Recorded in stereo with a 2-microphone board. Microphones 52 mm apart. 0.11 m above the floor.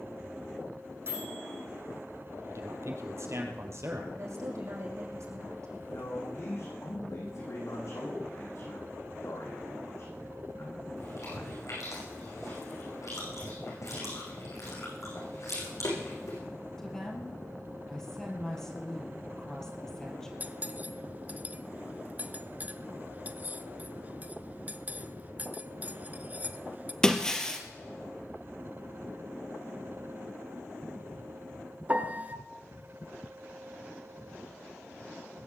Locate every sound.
1.1 s a microwave: 50° right (ahead or behind), 5.5 m
2.5 s a man speaking: 65° right (ahead or behind), 3 m
4.2 s a woman speaking: 70° right (ahead or behind), 5.5 m
5.9 s a man speaking: 65° left (ahead or behind), 6.5 m
11.0 s chewing: 80° left, 7 m
16.8 s a woman speaking: 10° left (ahead or behind), 3 m
20.4 s cutlery clinking: 35° right (ahead or behind), 0.7 m
27.0 s breaking glass: 10° left (ahead or behind), 1.5 m
31.9 s a piano: 30° right (ahead or behind), 1.2 m